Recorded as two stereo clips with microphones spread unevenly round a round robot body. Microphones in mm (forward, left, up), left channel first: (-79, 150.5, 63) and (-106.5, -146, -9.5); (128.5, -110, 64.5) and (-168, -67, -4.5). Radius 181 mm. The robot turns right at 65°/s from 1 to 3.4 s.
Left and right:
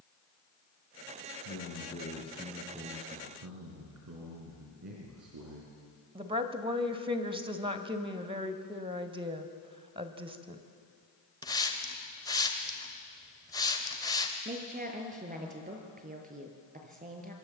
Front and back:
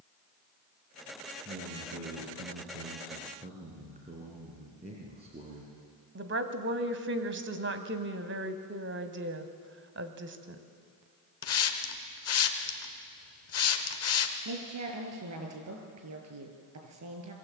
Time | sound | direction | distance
1.4 | a man speaking | 110° left | 4.5 m
6.2 | a woman speaking | 155° right | 2 m
11.4 | a hiss | 5° right | 1.7 m
14.4 | a woman speaking | 160° right | 5 m